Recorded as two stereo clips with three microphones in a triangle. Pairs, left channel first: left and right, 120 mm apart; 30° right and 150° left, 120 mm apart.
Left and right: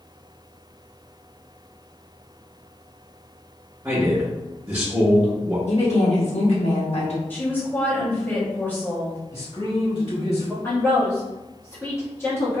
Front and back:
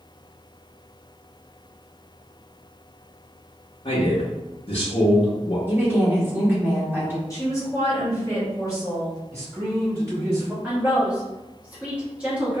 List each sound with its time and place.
3.9 s a man speaking: 25° right, 0.8 m
5.7 s a woman speaking: 80° left, 1.2 m
7.3 s a woman speaking: 20° left, 1.0 m
9.3 s a man speaking: 90° left, 1.8 m
10.6 s a woman speaking: 95° left, 1.1 m